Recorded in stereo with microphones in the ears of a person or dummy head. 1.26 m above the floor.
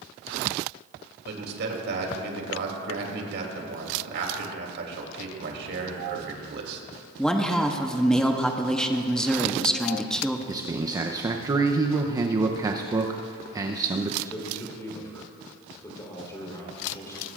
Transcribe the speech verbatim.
But instead of that, may the gods grant me death at once, and after death I shall take my share in perfect bliss. One half of the male population of Missouri is trying to kill... This being satisfactory, he will hand you a passbook and some...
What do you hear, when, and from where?
1.2 s a man speaking: 65° right (ahead or behind), 3 m
7.2 s a man speaking: 5° left (ahead or behind), 0.8 m
10.5 s a man speaking: 20° right (ahead or behind), 0.7 m
14.2 s a man speaking: 20° left (ahead or behind), 3.5 m